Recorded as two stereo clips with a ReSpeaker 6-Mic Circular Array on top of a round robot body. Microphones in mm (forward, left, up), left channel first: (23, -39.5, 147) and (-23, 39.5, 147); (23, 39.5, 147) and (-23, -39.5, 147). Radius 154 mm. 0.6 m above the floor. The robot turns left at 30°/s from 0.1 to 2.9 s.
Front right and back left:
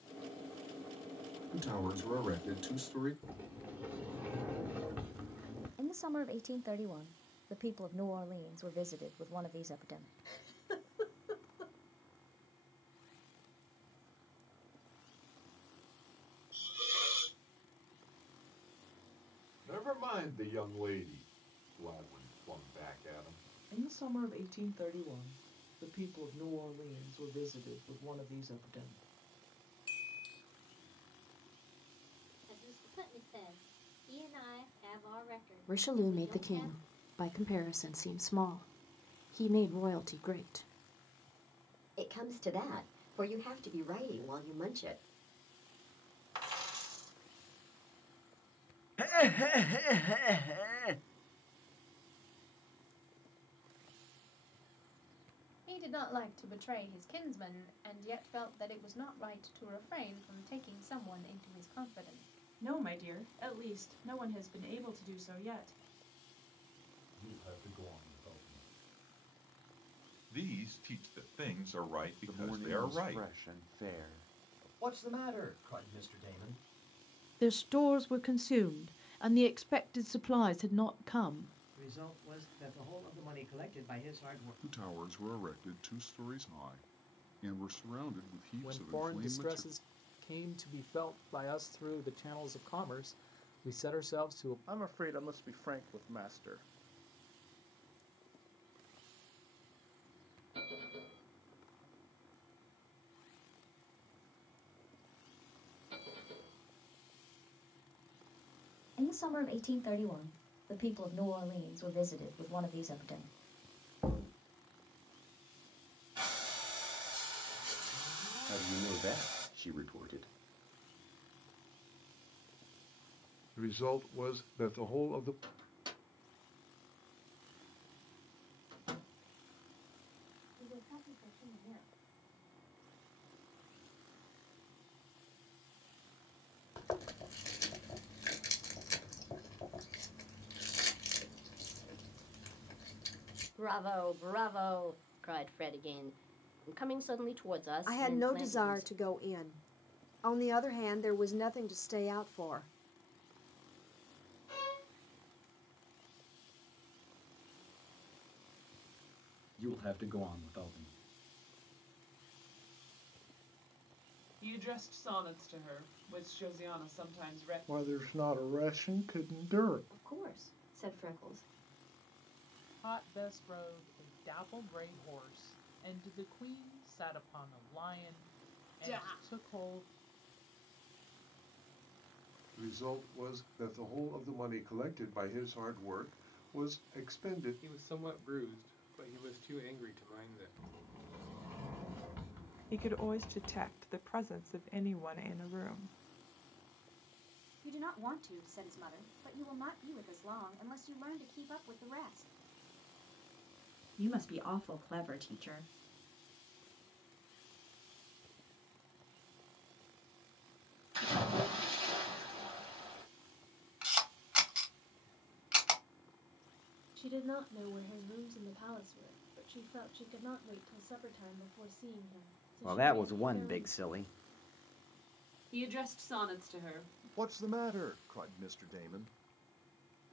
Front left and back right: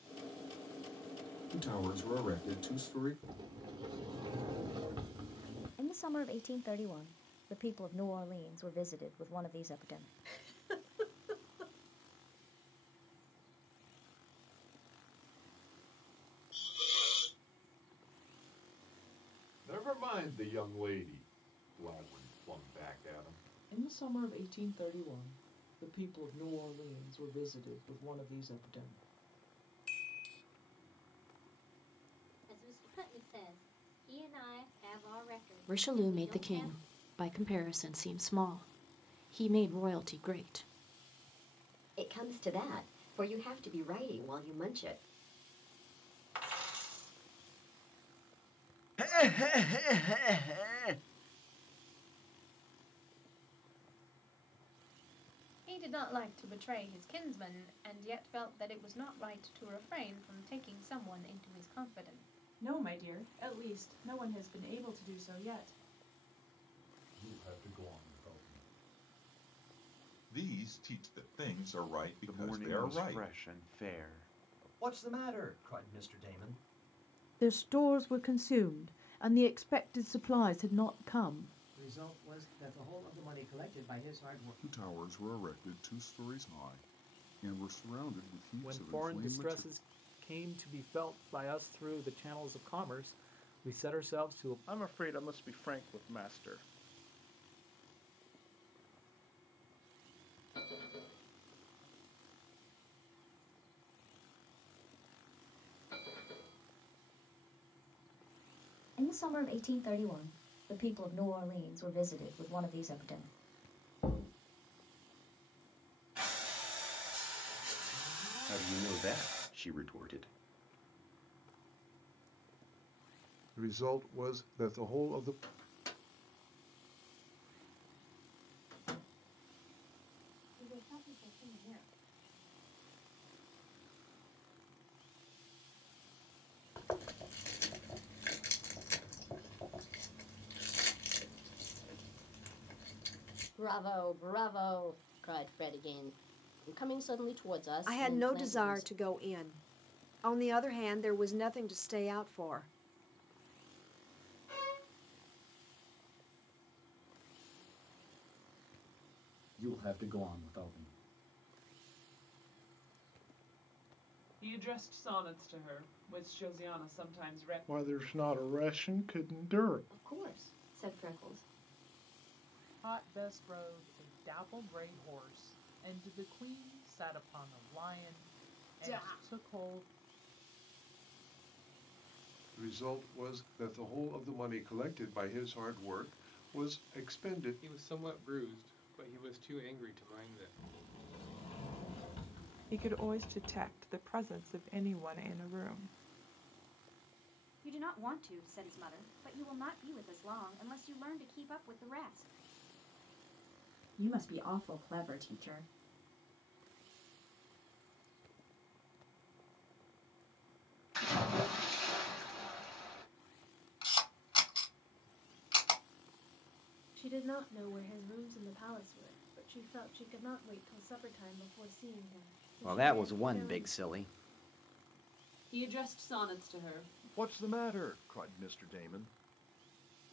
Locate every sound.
1.5 s a man speaking: 75° left, 1.9 m; by 3.1 s 35° left, 1.9 m
3.2 s a sliding door: 165° right, 0.6 m
5.8 s a woman speaking: 100° left, 0.6 m
10.2 s a giggle: 30° right, 0.9 m
16.5 s a hiss: 55° left, 0.6 m
19.6 s a man speaking: 165° left, 1.9 m
23.7 s a woman speaking: 65° left, 1.5 m
29.9 s a chime: 20° right, 0.8 m
32.5 s a woman speaking: 150° left, 2.5 m
35.7 s a woman speaking: 35° right, 0.8 m
42.0 s a woman speaking: 165° left, 1.9 m
46.4 s a dropped coin: 165° left, 2 m
49.0 s laughter: 5° right, 0.6 m
55.7 s a woman speaking: 20° right, 1.5 m
62.6 s a woman speaking: straight behind, 2.5 m
67.2 s a man speaking: 145° left, 2.5 m
70.3 s a man speaking: 65° left, 1.2 m
72.2 s a man speaking: 140° left, 0.8 m
74.8 s a man speaking: 150° left, 3 m
77.4 s a woman speaking: 25° left, 0.6 m
81.8 s a man speaking: 170° right, 2.5 m
84.6 s a man speaking: 45° left, 0.6 m
88.6 s a man speaking: 60° right, 0.6 m
94.7 s a man speaking: 135° left, 0.6 m
100.5 s a bell: 105° left, 0.5 m
105.9 s a bell: 120° left, 0.8 m
109.0 s a woman speaking: straight ahead, 1.5 m
114.0 s a thud: 55° left, 0.8 m
116.2 s breathing: 160° left, 1.7 m
118.5 s a man speaking: 150° left, 1.0 m
123.6 s a man speaking: 120° right, 0.7 m
125.4 s a microwave: 110° left, 1.4 m
130.6 s a woman speaking: 155° left, 3 m
136.8 s chewing: 5° right, 1.3 m
143.6 s a woman speaking: 50° left, 0.9 m
147.9 s a woman speaking: 40° right, 0.7 m
154.5 s a violin: 10° right, 0.6 m
159.6 s a man speaking: 165° right, 2 m
164.4 s a woman speaking: 175° left, 2.5 m
167.7 s a man speaking: 160° left, 0.8 m
169.9 s a woman speaking: 175° left, 1.9 m
172.8 s a woman speaking: 85° right, 0.7 m
178.8 s a woman speaking: 10° left, 1.2 m
182.6 s a man speaking: 155° left, 1.3 m
187.6 s a man speaking: 165° left, 1.2 m
190.6 s a sliding door: 55° left, 1.9 m
192.7 s a woman speaking: 90° right, 0.6 m
197.6 s a woman speaking: 165° left, 1.4 m
204.0 s a woman speaking: 160° right, 1.7 m
210.9 s a splash: 150° left, 1.3 m
213.8 s a camera shutter: 40° left, 1.9 m
217.0 s a woman speaking: 125° left, 1.6 m
222.6 s a man speaking: 30° right, 0.7 m
225.5 s a woman speaking: 50° left, 1.8 m
227.2 s a man speaking: 120° left, 0.6 m